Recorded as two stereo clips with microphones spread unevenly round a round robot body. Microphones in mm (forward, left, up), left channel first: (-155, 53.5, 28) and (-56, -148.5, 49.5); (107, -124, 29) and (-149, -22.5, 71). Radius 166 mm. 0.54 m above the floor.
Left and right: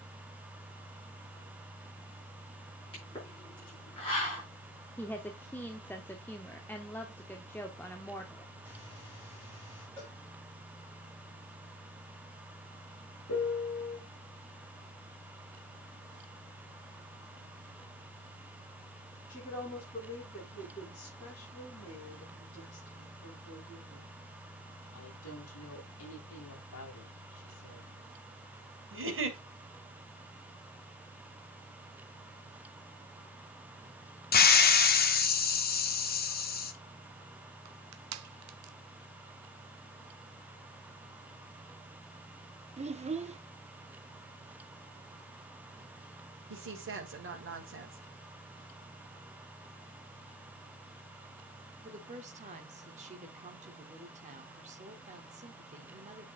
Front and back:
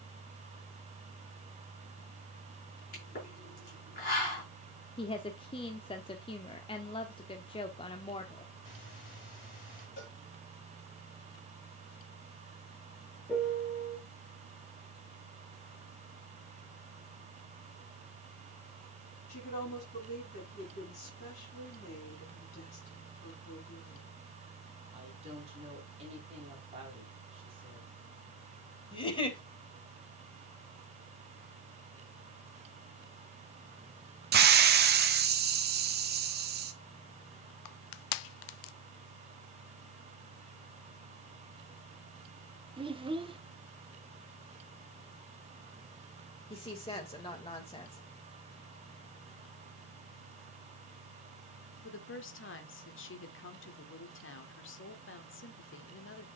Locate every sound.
2.9 s a pop: 40° left, 6 m
5.0 s a woman speaking: 40° left, 0.9 m
8.7 s breathing: 45° left, 6.5 m
10.0 s a cowbell: 45° left, 6.5 m
13.3 s a piano: 70° left, 2.5 m
19.3 s a woman speaking: 40° left, 6.5 m
24.9 s a woman speaking: 85° left, 5 m
28.9 s a giggle: 90° right, 3 m
34.3 s a hiss: 105° left, 1.5 m
37.6 s crushing: 25° right, 0.5 m
42.8 s a child speaking: 125° right, 0.9 m
46.5 s a woman speaking: 90° right, 2.5 m
51.8 s a woman speaking: 5° right, 2 m